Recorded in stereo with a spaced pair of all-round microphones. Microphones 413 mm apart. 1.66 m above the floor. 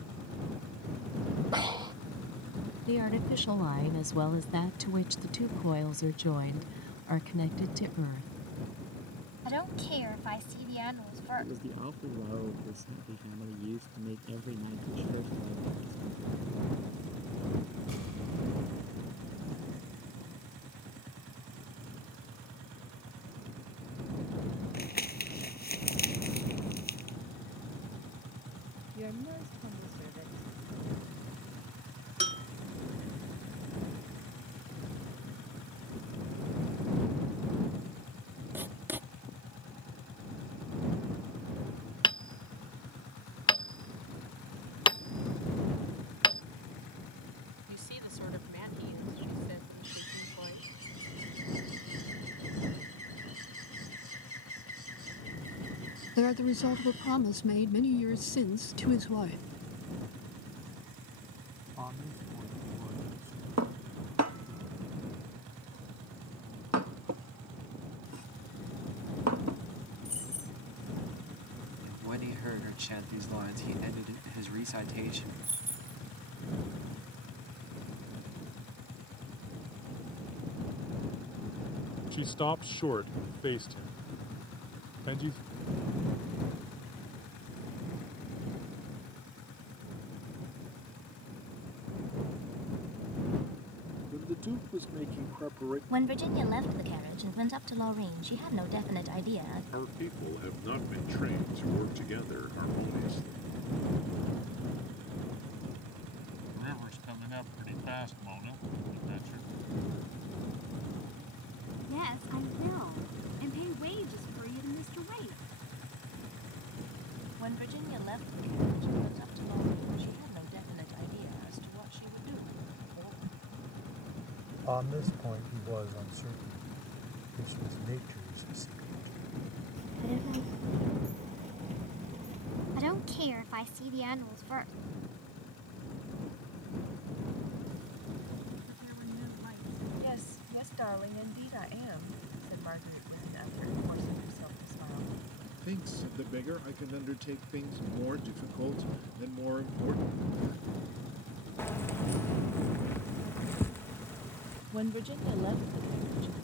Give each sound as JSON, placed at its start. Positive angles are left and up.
{"t": 1.5, "sound": "breathing", "side_deg": -10}
{"t": 2.9, "sound": "a woman speaking", "side_deg": 55}
{"t": 9.4, "sound": "a woman speaking", "side_deg": -65}
{"t": 11.4, "sound": "a man speaking", "side_deg": -15}
{"t": 17.9, "sound": "an explosion", "side_deg": -45}
{"t": 24.7, "sound": "crumpling", "side_deg": 20}
{"t": 28.9, "sound": "a woman speaking", "side_deg": -25}
{"t": 32.2, "sound": "a bell", "side_deg": -15}
{"t": 38.5, "sound": "writing", "side_deg": -5}
{"t": 42.0, "sound": "hammering", "side_deg": 10}
{"t": 47.7, "sound": "a woman speaking", "side_deg": -80}
{"t": 49.9, "sound": "a bird", "side_deg": 30}
{"t": 56.2, "sound": "a woman speaking", "side_deg": 65}
{"t": 61.8, "sound": "a man speaking", "side_deg": -5}
{"t": 63.6, "sound": "dishes clattering", "side_deg": -40}
{"t": 70.0, "sound": "keys jangling", "side_deg": -60}
{"t": 71.8, "sound": "a man speaking", "side_deg": -70}
{"t": 75.4, "sound": "keys jangling", "side_deg": -50}
{"t": 82.1, "sound": "a man speaking", "side_deg": 10}
{"t": 94.1, "sound": "a man speaking", "side_deg": -5}
{"t": 95.9, "sound": "a woman speaking", "side_deg": -65}
{"t": 99.7, "sound": "a man speaking", "side_deg": 30}
{"t": 106.5, "sound": "a man speaking", "side_deg": -90}
{"t": 111.8, "sound": "a woman speaking", "side_deg": 45}
{"t": 117.4, "sound": "a woman speaking", "side_deg": -65}
{"t": 123.2, "sound": "a whoosh", "side_deg": -70}
{"t": 124.7, "sound": "a man speaking", "side_deg": -5}
{"t": 129.8, "sound": "a child speaking", "side_deg": -15}
{"t": 132.8, "sound": "a woman speaking", "side_deg": -50}
{"t": 138.7, "sound": "a woman speaking", "side_deg": -70}
{"t": 140.0, "sound": "a woman speaking", "side_deg": -60}
{"t": 145.4, "sound": "a man speaking", "side_deg": -35}
{"t": 151.6, "sound": "keys jangling", "side_deg": 5}
{"t": 154.7, "sound": "a woman speaking", "side_deg": -15}